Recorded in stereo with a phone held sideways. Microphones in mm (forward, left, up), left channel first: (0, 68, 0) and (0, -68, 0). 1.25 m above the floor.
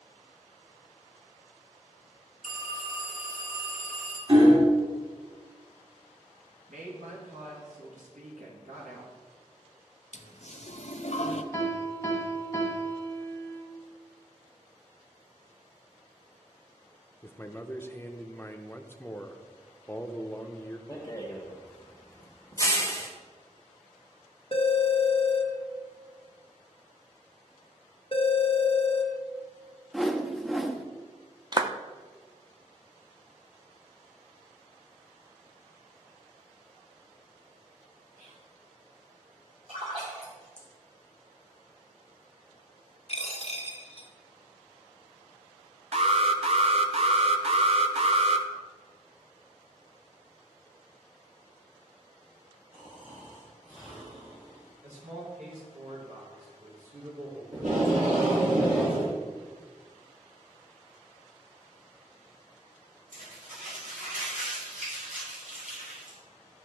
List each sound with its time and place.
2.4 s a phone ringing: 80° right, 2 m
4.3 s hammering: 50° right (ahead or behind), 2.5 m
6.7 s a woman speaking: 75° right (ahead or behind), 2.5 m
10.1 s a toilet flushing: 60° left (ahead or behind), 0.6 m
11.5 s a piano: 20° left (ahead or behind), 1.3 m
17.2 s a man speaking: 15° left (ahead or behind), 0.6 m
20.9 s a rattle: 25° left (ahead or behind), 1.6 m
24.5 s a phone ringing: 45° left (ahead or behind), 1.1 m
29.9 s a whoosh: centre (ahead or behind), 0.7 m
31.5 s a clap: 35° right (ahead or behind), 0.5 m
38.2 s whispering: 70° right (ahead or behind), 4 m
39.7 s a splash: 55° right (ahead or behind), 2.5 m
43.1 s a dropped coin: 50° left (ahead or behind), 1.2 m
45.9 s an alarm: 50° right (ahead or behind), 0.7 m
52.7 s snoring: 80° right, 4 m
54.8 s a man speaking: 70° right (ahead or behind), 3.5 m
57.5 s tape being pulled: 80° right, 3.5 m
63.1 s crumpling: 80° right, 3.5 m